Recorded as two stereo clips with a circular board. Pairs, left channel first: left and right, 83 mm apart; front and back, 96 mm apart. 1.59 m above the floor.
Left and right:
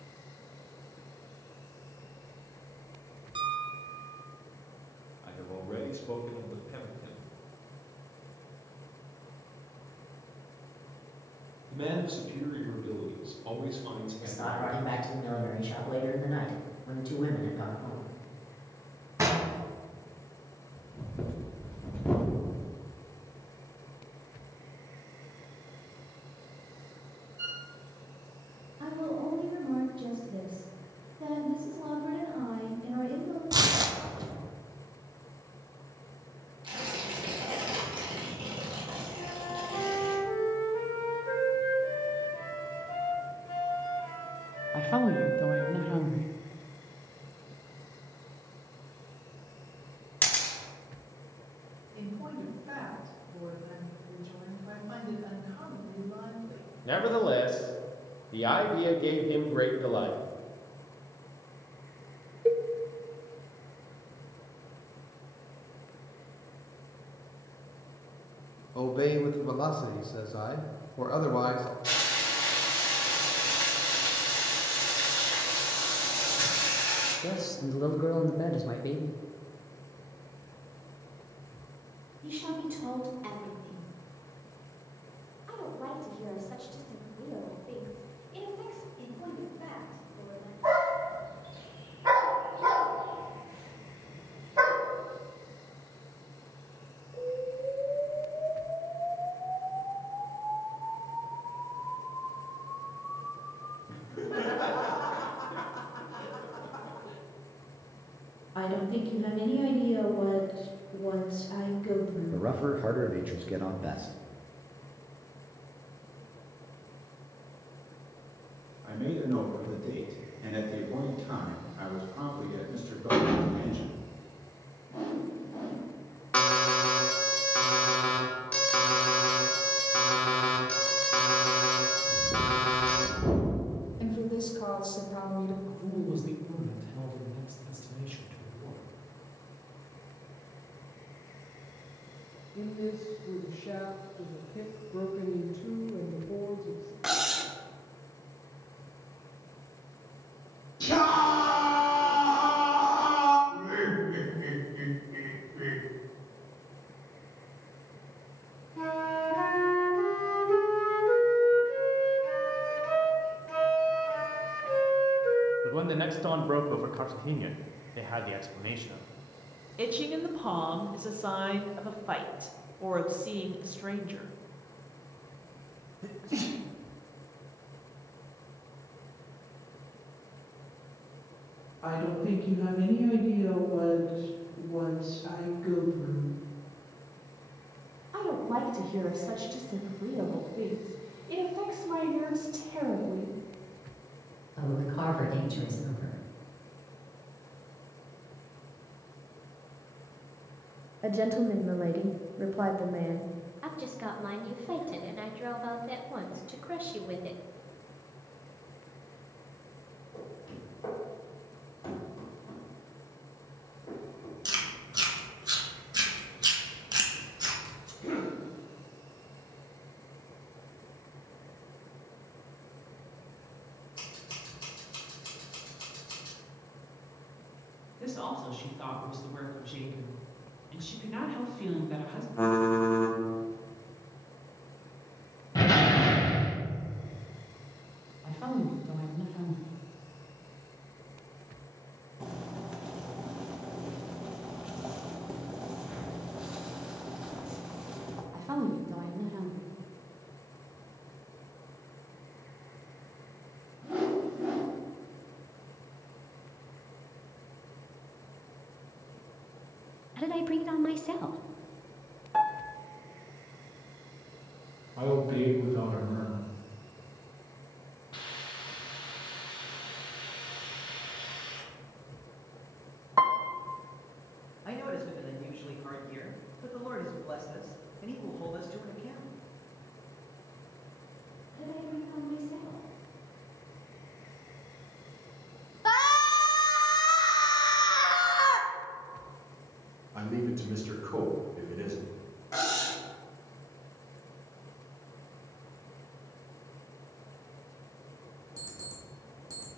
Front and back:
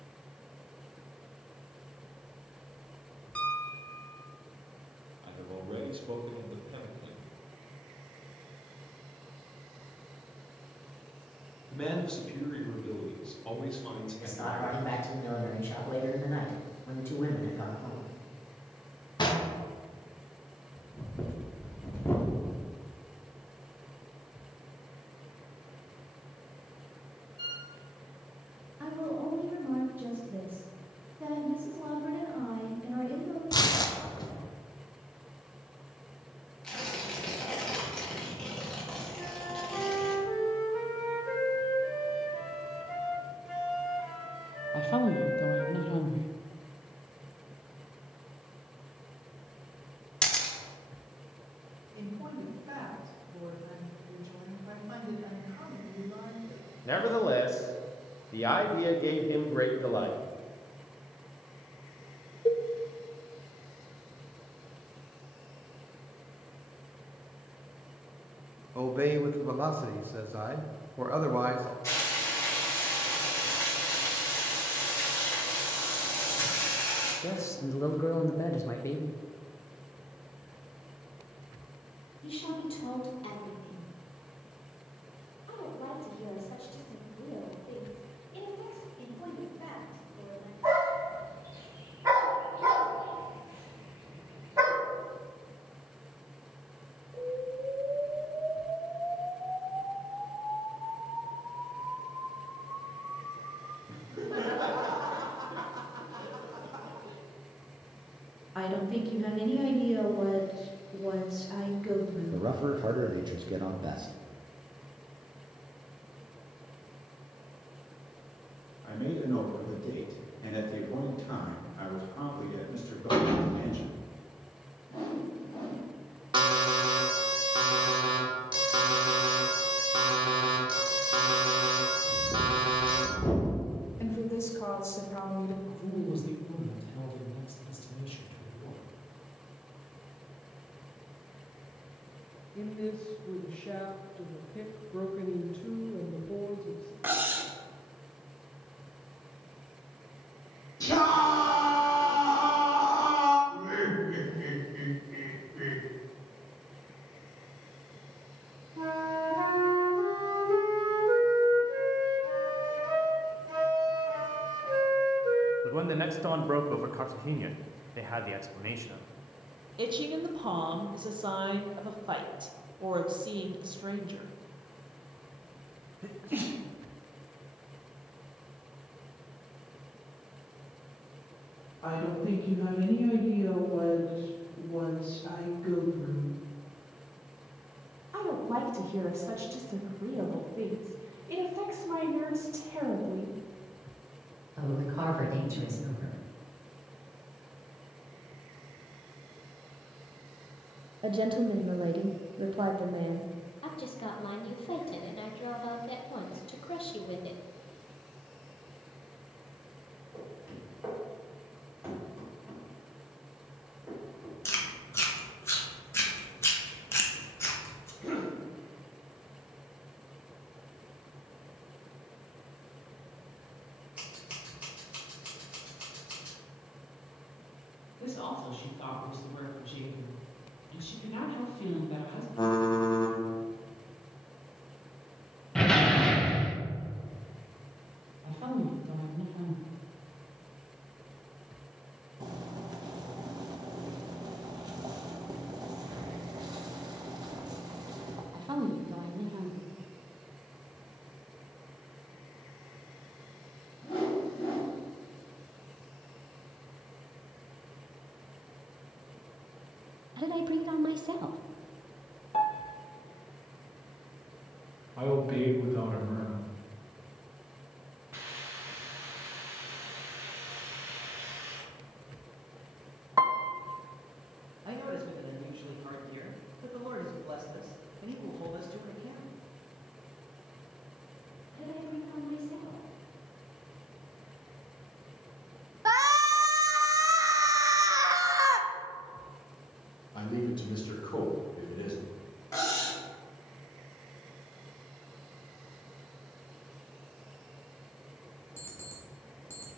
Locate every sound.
3.4 s a piano: 75° right, 0.5 m
5.2 s a man speaking: 150° left, 1.0 m
11.7 s a man speaking: 85° right, 1.5 m
14.2 s a man speaking: 65° left, 2.0 m
19.2 s knocking: 40° right, 1.1 m
20.8 s breathing: 40° left, 1.2 m
27.4 s a violin: 145° right, 1.6 m
28.8 s a woman speaking: 110° right, 1.1 m
33.5 s tearing paper: 50° right, 0.6 m
36.6 s tearing paper: 85° right, 1.7 m
39.2 s a flute: 100° left, 1.5 m
44.7 s a woman speaking: 20° left, 0.6 m
50.2 s a camera shutter: 70° left, 1.3 m
51.9 s a woman speaking: 130° right, 1.8 m
56.9 s a man speaking: 60° left, 0.8 m
62.5 s a cowbell: 20° right, 0.7 m
68.8 s a man speaking: 110° left, 0.7 m
71.8 s frying: 60° left, 2.5 m
77.2 s a man speaking: 55° left, 0.6 m
82.2 s a woman speaking: 25° right, 1.8 m
85.5 s a woman speaking: straight ahead, 2.0 m
89.0 s a woman speaking: 75° left, 2.5 m
90.6 s a dog barking: 125° right, 2.5 m
97.1 s an explosion: 110° left, 1.5 m
103.9 s laughter: 135° left, 0.9 m
108.5 s a woman speaking: 95° left, 1.8 m
112.3 s a man speaking: 155° right, 0.5 m
118.8 s a man speaking: 50° right, 2.5 m
123.1 s a thud: 25° left, 3 m
124.9 s a whoosh: 45° left, 3 m
126.3 s an alarm: 160° left, 1.4 m
132.1 s breathing: 70° right, 1.8 m
134.0 s a woman speaking: 65° left, 0.8 m
135.7 s a man speaking: 20° right, 1.5 m
142.6 s a woman speaking: 75° left, 0.6 m
147.0 s cutlery clinking: 165° right, 0.6 m
150.8 s a scream: 55° left, 2 m
153.5 s laughter: 95° right, 3 m
158.8 s a flute: 160° left, 1.2 m
165.6 s a man speaking: 120° right, 0.6 m
169.8 s a woman speaking: 160° right, 0.7 m
176.0 s a sneeze: 120° right, 0.7 m
181.8 s a woman speaking: 35° left, 1.7 m
188.1 s a woman speaking: 120° right, 1.2 m
194.6 s a woman speaking: 115° left, 2 m
201.0 s a woman speaking: 150° right, 0.6 m
203.6 s a woman speaking: 20° right, 1.0 m
210.1 s knocking: 110° left, 2.5 m
214.4 s chewing: 60° right, 1.1 m
218.0 s a cough: 80° left, 2 m
224.0 s scissors: 105° left, 2.5 m
228.0 s a woman speaking: 5° left, 1.9 m
232.4 s typing on a keyboard: 30° left, 0.9 m
235.6 s a door slam: 80° left, 0.9 m
238.2 s a woman speaking: 175° right, 1.3 m
242.2 s boiling: 165° right, 0.9 m
248.3 s a woman speaking: 140° right, 1.0 m
253.8 s a whoosh: 25° right, 3 m
260.2 s a woman speaking: 165° left, 0.5 m
262.3 s a piano: 5° right, 0.6 m
265.0 s a man speaking: 105° right, 2 m
268.1 s a hiss: 115° left, 1.1 m
273.2 s a piano: 130° right, 0.6 m
274.6 s a man speaking: 155° left, 0.9 m
281.5 s a woman speaking: 65° left, 3 m
285.9 s a shout: 125° left, 0.6 m
290.1 s a man speaking: 35° right, 1.5 m
292.5 s cutlery clinking: 50° left, 1.7 m
298.6 s an alarm clock: 60° right, 1.4 m